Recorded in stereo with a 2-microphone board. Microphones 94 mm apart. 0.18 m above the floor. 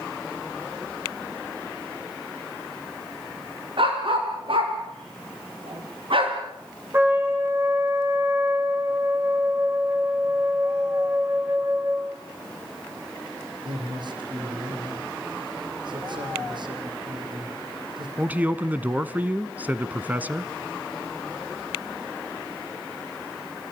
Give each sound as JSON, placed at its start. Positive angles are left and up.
{"t": 3.8, "sound": "a dog barking", "side_deg": -70, "distance_m": 8.0}
{"t": 6.9, "sound": "a trumpet", "side_deg": -25, "distance_m": 3.0}
{"t": 13.7, "sound": "a man speaking", "side_deg": -55, "distance_m": 8.5}
{"t": 18.2, "sound": "a man speaking", "side_deg": -20, "distance_m": 1.3}